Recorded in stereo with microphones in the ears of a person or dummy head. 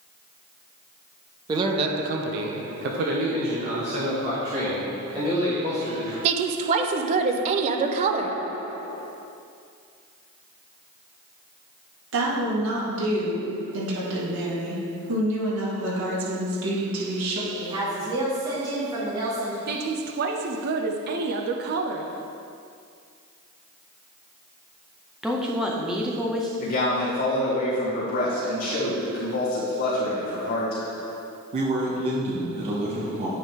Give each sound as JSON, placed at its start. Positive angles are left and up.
{"t": 1.5, "sound": "a man speaking", "side_deg": -20, "distance_m": 1.0}
{"t": 6.2, "sound": "a woman speaking", "side_deg": -30, "distance_m": 0.6}
{"t": 12.1, "sound": "a woman speaking", "side_deg": -70, "distance_m": 2.5}
{"t": 17.5, "sound": "a woman speaking", "side_deg": -30, "distance_m": 1.8}
{"t": 19.7, "sound": "a woman speaking", "side_deg": -65, "distance_m": 0.8}
{"t": 25.2, "sound": "a woman speaking", "side_deg": -5, "distance_m": 0.6}
{"t": 26.6, "sound": "a man speaking", "side_deg": 45, "distance_m": 2.0}
{"t": 31.5, "sound": "a man speaking", "side_deg": -40, "distance_m": 1.1}